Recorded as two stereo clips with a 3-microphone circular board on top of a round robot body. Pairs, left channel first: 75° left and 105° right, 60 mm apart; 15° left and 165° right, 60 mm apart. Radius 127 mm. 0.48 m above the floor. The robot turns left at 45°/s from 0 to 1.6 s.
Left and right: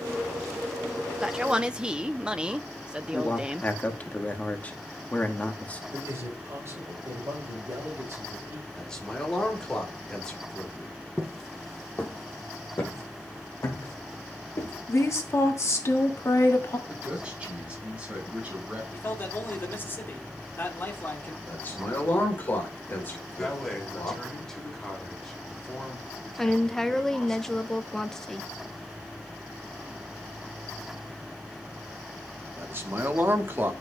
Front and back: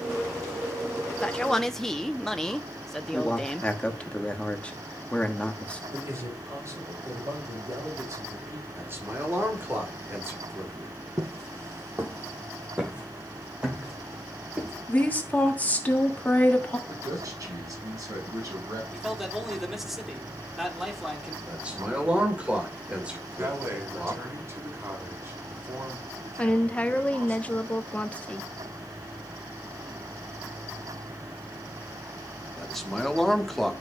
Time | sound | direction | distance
1.2 | a man speaking | 40° right | 0.7 m
3.1 | a man speaking | 55° left | 1.3 m
5.9 | a man speaking | 140° right | 3.5 m
8.7 | a man speaking | 150° left | 2.5 m
11.2 | footsteps | 175° right | 0.5 m
14.9 | a woman speaking | 70° left | 1.8 m
16.9 | a man speaking | 175° right | 6 m
18.9 | a man speaking | 110° left | 1.8 m
21.5 | a man speaking | 125° left | 3 m
23.4 | a man speaking | 155° left | 2.5 m
26.4 | a woman speaking | 5° left | 0.9 m
32.6 | a man speaking | 70° right | 1.3 m